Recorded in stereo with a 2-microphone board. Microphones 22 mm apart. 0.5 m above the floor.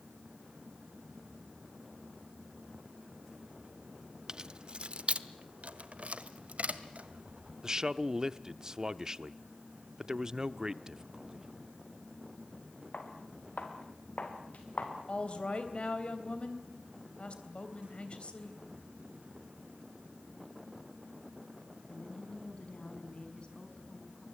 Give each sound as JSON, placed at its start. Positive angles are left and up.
{"t": 4.3, "sound": "keys jangling", "side_deg": -30, "distance_m": 0.6}
{"t": 7.6, "sound": "a man speaking", "side_deg": -30, "distance_m": 0.7}
{"t": 12.9, "sound": "footsteps", "side_deg": 85, "distance_m": 4.5}
{"t": 15.1, "sound": "a woman speaking", "side_deg": 50, "distance_m": 3.0}
{"t": 21.9, "sound": "a woman speaking", "side_deg": 50, "distance_m": 4.0}